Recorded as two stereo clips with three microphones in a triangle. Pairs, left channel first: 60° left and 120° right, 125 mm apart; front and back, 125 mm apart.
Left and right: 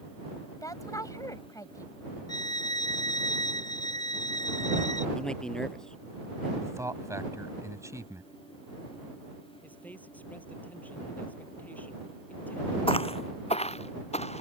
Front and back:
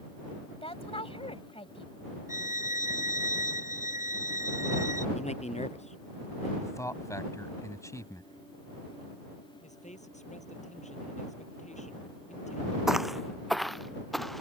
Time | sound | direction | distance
0.6 | a woman speaking | 5° left | ?
2.3 | a violin | 115° left | ?
5.2 | a man speaking | 25° right | ?
6.6 | a man speaking | 60° right | ?
9.6 | a man speaking | 20° right | ?
12.9 | footsteps | 95° left | ?